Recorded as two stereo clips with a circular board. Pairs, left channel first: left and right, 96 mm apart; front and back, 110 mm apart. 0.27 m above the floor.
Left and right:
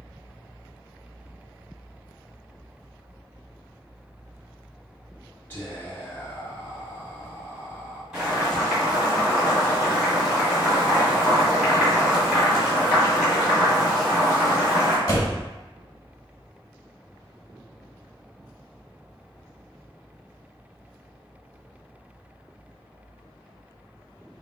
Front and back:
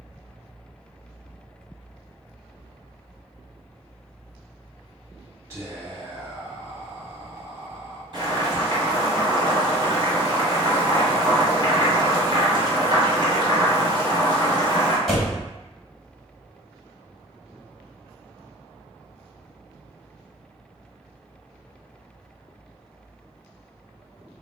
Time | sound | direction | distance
5.5 | whispering | 140° left | 1.4 m
8.1 | boiling | 165° right | 1.7 m
15.1 | a door slam | 90° left | 0.7 m